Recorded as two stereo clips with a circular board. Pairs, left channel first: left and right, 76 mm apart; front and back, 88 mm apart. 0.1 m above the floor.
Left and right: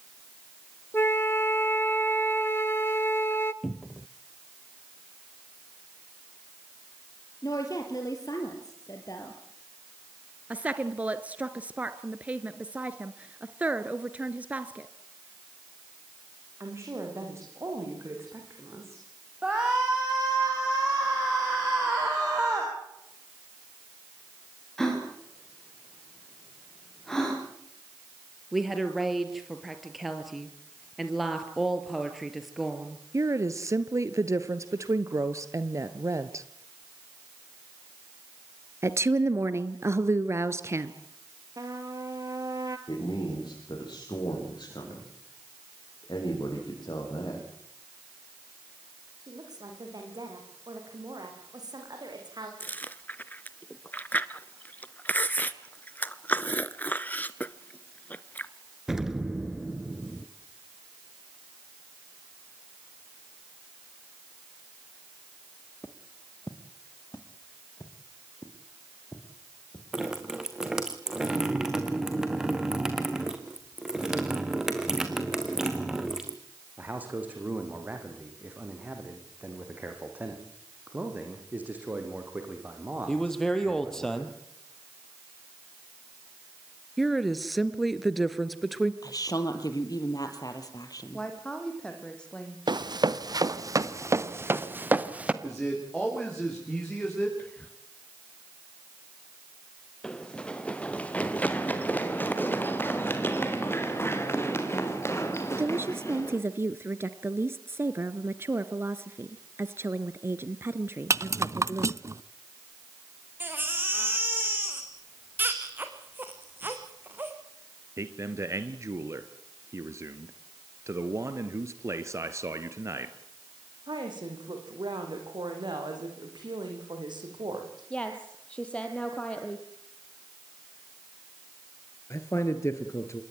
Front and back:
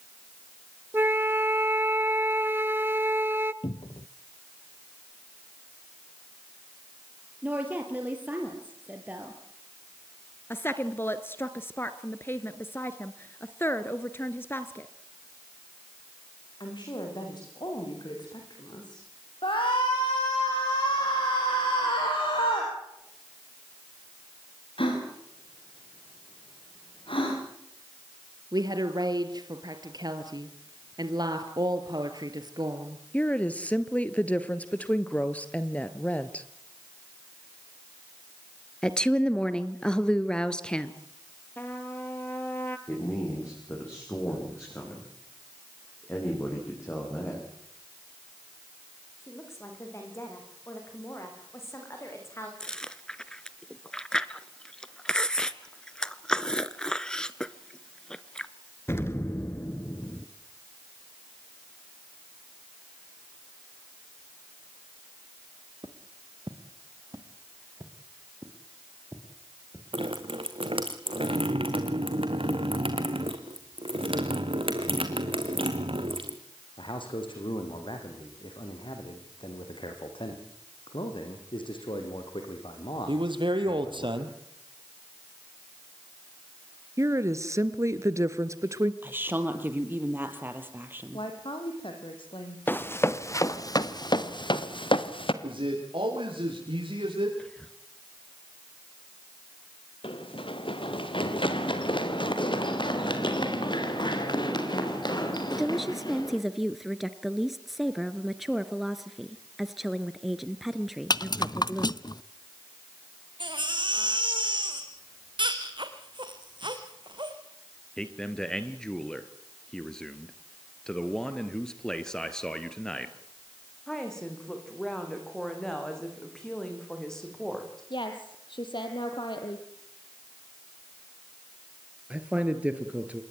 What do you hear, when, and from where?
0.9 s a flute: 130° left, 0.6 m
3.6 s a cupboard door: 10° left, 0.7 m
7.4 s a woman speaking: 110° left, 3 m
10.5 s a woman speaking: 35° right, 1.3 m
16.6 s a woman speaking: 35° right, 8.5 m
19.4 s a shout: 10° right, 5.5 m
24.8 s a gasp: 5° left, 9.5 m
28.5 s a woman speaking: straight behind, 2 m
33.1 s a woman speaking: 70° right, 1.6 m
38.8 s a woman speaking: 75° right, 1.5 m
41.6 s a trumpet: 65° right, 1.9 m
42.9 s a man speaking: 65° left, 8.5 m
49.2 s a woman speaking: 60° right, 8 m
52.6 s chewing: 70° left, 0.9 m
58.9 s an explosion: 10° right, 1.5 m
65.8 s footsteps: 145° left, 2.5 m; by 69.8 s 120° left, 4.5 m
69.9 s dripping: 170° right, 2.5 m
76.8 s a man speaking: 20° right, 5.5 m
83.1 s a man speaking: 175° left, 3.5 m
87.0 s a woman speaking: straight behind, 1.6 m
89.0 s a woman speaking: 115° left, 3 m
91.1 s a woman speaking: 15° left, 5 m
92.7 s running footsteps: 70° right, 1.9 m; by 95.3 s 15° right, 2.5 m
95.4 s a man speaking: 175° left, 7 m
97.4 s whispering: 65° left, 1.4 m
100.0 s running footsteps: 10° left, 2.5 m; by 106.4 s 40° left, 5.5 m
105.5 s a woman speaking: 95° right, 1.2 m
111.1 s a rattle: 40° right, 0.5 m
113.4 s a baby crying: 155° right, 4 m
118.0 s a man speaking: 80° right, 1.9 m
123.9 s a woman speaking: 85° right, 7 m
127.9 s a woman speaking: 15° left, 2.5 m
132.1 s a man speaking: 110° left, 2 m